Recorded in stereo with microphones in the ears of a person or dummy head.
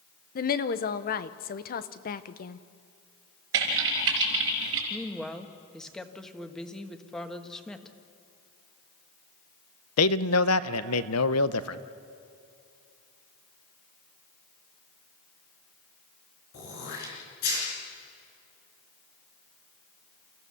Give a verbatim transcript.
The minnow was all right, so we tossed it back again. Meanwhile, his captors were busy with Father De Smet. They didn't know that, and it made no real difference.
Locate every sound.
0.3 s a woman speaking: 45° left (ahead or behind), 0.9 m
3.5 s typing on a keyboard: 70° right (ahead or behind), 3.5 m
4.9 s a woman speaking: 5° left (ahead or behind), 1.5 m
10.0 s a man speaking: 85° left, 0.7 m
16.5 s throat clearing: 55° left (ahead or behind), 5 m